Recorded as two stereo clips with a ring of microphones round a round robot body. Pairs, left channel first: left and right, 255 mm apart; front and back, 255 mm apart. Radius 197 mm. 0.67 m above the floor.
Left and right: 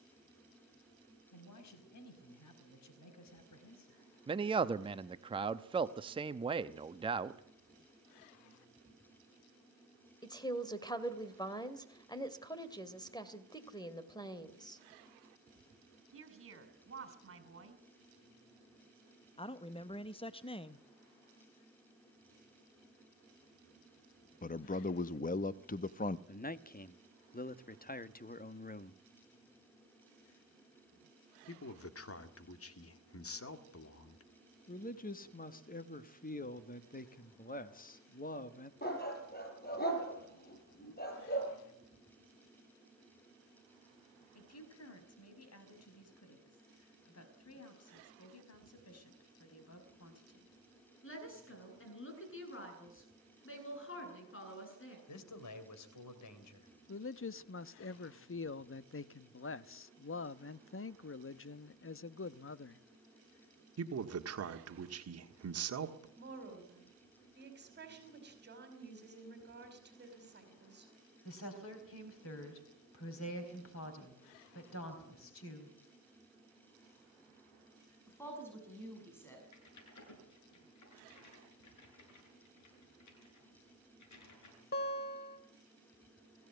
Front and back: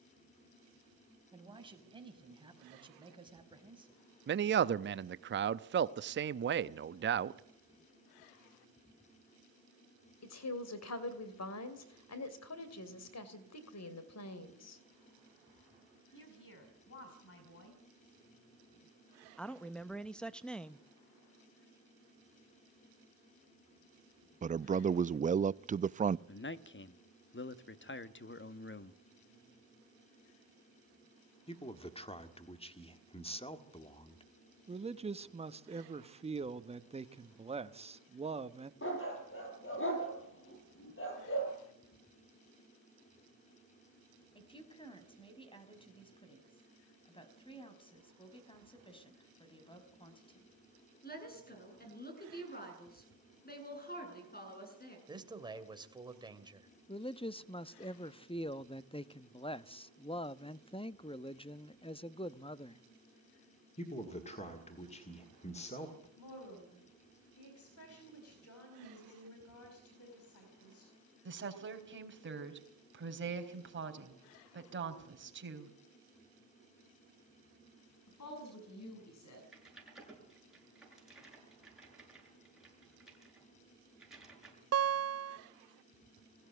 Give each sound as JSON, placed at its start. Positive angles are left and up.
{"t": 1.3, "sound": "a man speaking", "azimuth_deg": 110, "distance_m": 5.0}
{"t": 4.3, "sound": "a man speaking", "azimuth_deg": -155, "distance_m": 0.7}
{"t": 10.2, "sound": "a woman speaking", "azimuth_deg": 15, "distance_m": 2.5}
{"t": 16.1, "sound": "a woman speaking", "azimuth_deg": -50, "distance_m": 4.5}
{"t": 19.4, "sound": "a man speaking", "azimuth_deg": 80, "distance_m": 0.7}
{"t": 24.4, "sound": "a man speaking", "azimuth_deg": 130, "distance_m": 0.6}
{"t": 26.3, "sound": "a man speaking", "azimuth_deg": 40, "distance_m": 1.1}
{"t": 31.5, "sound": "a man speaking", "azimuth_deg": 65, "distance_m": 1.9}
{"t": 34.7, "sound": "a man speaking", "azimuth_deg": 125, "distance_m": 1.2}
{"t": 38.8, "sound": "a dog barking", "azimuth_deg": 40, "distance_m": 5.0}
{"t": 44.4, "sound": "a woman speaking", "azimuth_deg": 70, "distance_m": 5.0}
{"t": 51.0, "sound": "a woman speaking", "azimuth_deg": 55, "distance_m": 9.0}
{"t": 55.1, "sound": "a man speaking", "azimuth_deg": 105, "distance_m": 3.0}
{"t": 56.9, "sound": "a man speaking", "azimuth_deg": 70, "distance_m": 0.9}
{"t": 63.8, "sound": "a man speaking", "azimuth_deg": -70, "distance_m": 1.6}
{"t": 66.2, "sound": "a woman speaking", "azimuth_deg": -40, "distance_m": 5.0}
{"t": 71.2, "sound": "a woman speaking", "azimuth_deg": 135, "distance_m": 4.0}
{"t": 78.1, "sound": "a woman speaking", "azimuth_deg": 10, "distance_m": 6.5}
{"t": 79.5, "sound": "typing on a keyboard", "azimuth_deg": 90, "distance_m": 7.5}
{"t": 84.7, "sound": "a guitar", "azimuth_deg": 155, "distance_m": 1.2}